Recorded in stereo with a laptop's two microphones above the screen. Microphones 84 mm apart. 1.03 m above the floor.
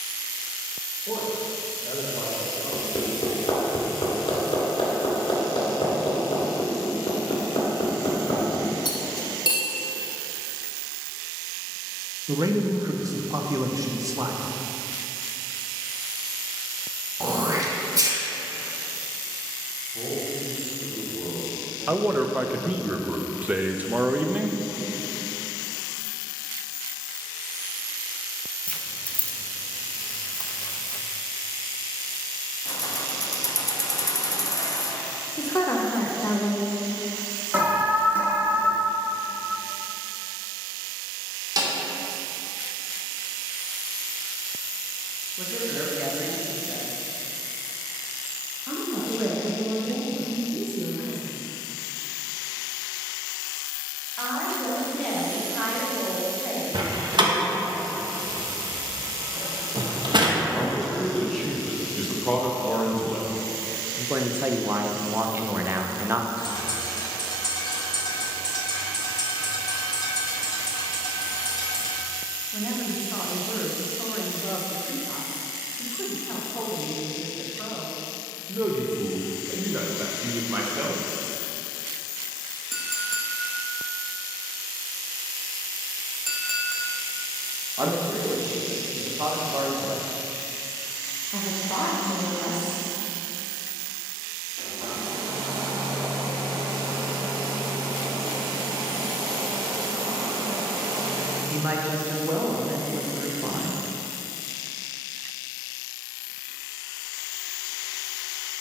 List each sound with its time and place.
1.1 s a man speaking: 30° left (ahead or behind), 1.6 m; by 2.9 s 55° left (ahead or behind), 1.6 m
2.7 s hammering: 70° left (ahead or behind), 2 m
8.8 s cutlery clinking: 55° left (ahead or behind), 0.6 m
12.3 s a man speaking: 40° right (ahead or behind), 0.5 m
17.2 s throat clearing: 45° right (ahead or behind), 1.1 m
19.9 s a man speaking: 5° left (ahead or behind), 1.0 m
21.9 s a man speaking: 15° right (ahead or behind), 0.5 m
28.7 s keys jangling: 15° left (ahead or behind), 0.6 m
32.6 s keys jangling: 45° left (ahead or behind), 0.5 m
35.4 s a woman speaking: 30° left (ahead or behind), 0.7 m
37.5 s an alarm: 20° right (ahead or behind), 0.7 m
41.6 s a snare drum: 45° right (ahead or behind), 0.9 m
45.4 s a man speaking: 10° right (ahead or behind), 1.4 m
48.7 s a woman speaking: 30° right (ahead or behind), 1.1 m
54.2 s a woman speaking: 10° left (ahead or behind), 2.5 m
56.7 s a door slam: 65° right (ahead or behind), 0.8 m
60.5 s a man speaking: 5° left (ahead or behind), 0.7 m
64.0 s a man speaking: 25° right (ahead or behind), 0.5 m
66.4 s a bird: 55° left (ahead or behind), 1.2 m
72.5 s a woman speaking: 20° left (ahead or behind), 0.7 m
78.5 s a man speaking: 25° right (ahead or behind), 0.6 m
82.7 s a clink: centre (ahead or behind), 0.9 m
87.8 s a man speaking: 40° right (ahead or behind), 1.0 m
91.3 s a woman speaking: 35° left (ahead or behind), 1.1 m
94.6 s a hair dryer: 75° right (ahead or behind), 1.6 m
101.5 s a woman speaking: 25° right (ahead or behind), 0.7 m